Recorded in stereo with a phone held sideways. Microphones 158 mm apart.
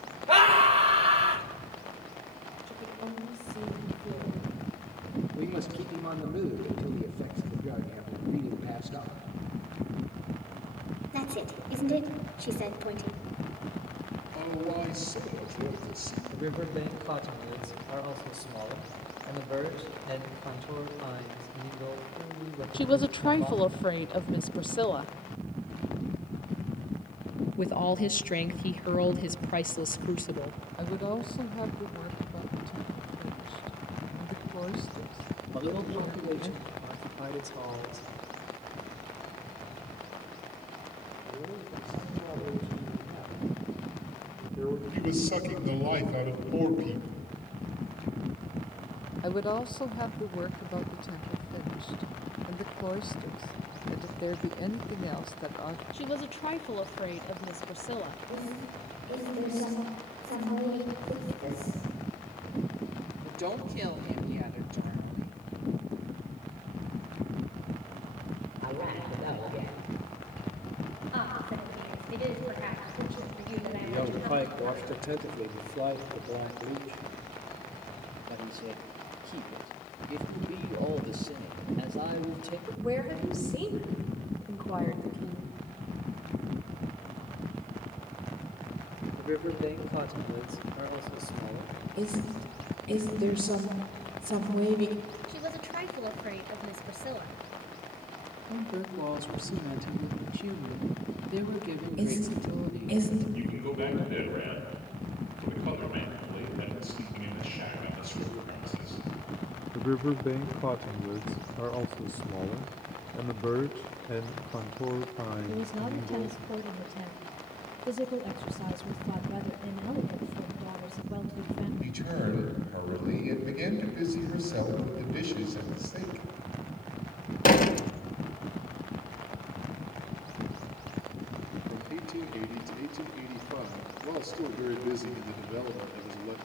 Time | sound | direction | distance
0.3 | a scream | 40° right (ahead or behind) | 2 m
2.7 | a woman speaking | 45° right (ahead or behind) | 6.5 m
5.4 | a man speaking | 40° right (ahead or behind) | 3 m
11.1 | a woman speaking | 75° right (ahead or behind) | 4 m
14.3 | a man speaking | 85° right | 4 m
16.3 | a man speaking | 35° right (ahead or behind) | 4.5 m
22.7 | a woman speaking | 30° left (ahead or behind) | 0.7 m
27.6 | a woman speaking | 60° left (ahead or behind) | 0.8 m
30.8 | a woman speaking | 35° left (ahead or behind) | 1.2 m
35.5 | a man speaking | 45° right (ahead or behind) | 3 m
41.2 | a man speaking | 25° right (ahead or behind) | 5 m
44.9 | a man speaking | 65° right (ahead or behind) | 4.5 m
49.2 | a woman speaking | 30° left (ahead or behind) | 0.6 m
55.9 | a woman speaking | 45° left (ahead or behind) | 0.5 m
58.3 | a woman speaking | 80° right | 7 m
63.2 | a woman speaking | 75° right (ahead or behind) | 4 m
68.6 | a man speaking | 75° right (ahead or behind) | 5 m
71.1 | a woman speaking | 75° right (ahead or behind) | 5.5 m
73.8 | a man speaking | 75° right (ahead or behind) | 3.5 m
78.3 | a man speaking | 60° right (ahead or behind) | 2 m
82.7 | a woman speaking | 20° right (ahead or behind) | 5 m
89.2 | a man speaking | 75° right (ahead or behind) | 3.5 m
92.0 | a woman speaking | 90° right | 4 m
95.3 | a woman speaking | 80° right | 1.7 m
98.5 | a woman speaking | 65° right (ahead or behind) | 3.5 m
102.0 | a woman speaking | 80° right | 7.5 m
103.3 | a man speaking | 85° right | 8 m
109.7 | a man speaking | 10° left (ahead or behind) | 0.6 m
115.5 | a woman speaking | 40° right (ahead or behind) | 1.9 m
121.8 | a man speaking | 80° right | 9 m
127.4 | a door slam | 60° left (ahead or behind) | 1.1 m
131.7 | a man speaking | 85° right | 2.5 m